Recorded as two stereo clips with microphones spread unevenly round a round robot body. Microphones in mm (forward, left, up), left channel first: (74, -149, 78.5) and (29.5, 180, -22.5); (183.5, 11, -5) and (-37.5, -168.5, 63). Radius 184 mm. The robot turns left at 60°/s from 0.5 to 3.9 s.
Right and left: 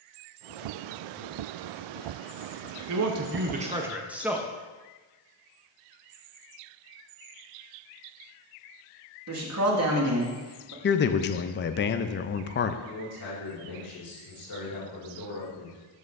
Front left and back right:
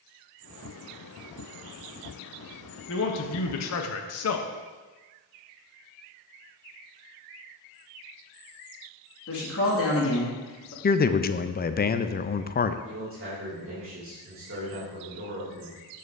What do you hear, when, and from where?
2.9 s a man speaking: 80° left, 0.7 m; by 4.5 s 20° left, 0.7 m
9.3 s a man speaking: 75° left, 1.8 m
10.8 s a man speaking: 15° right, 0.5 m
12.8 s a man speaking: 95° right, 3 m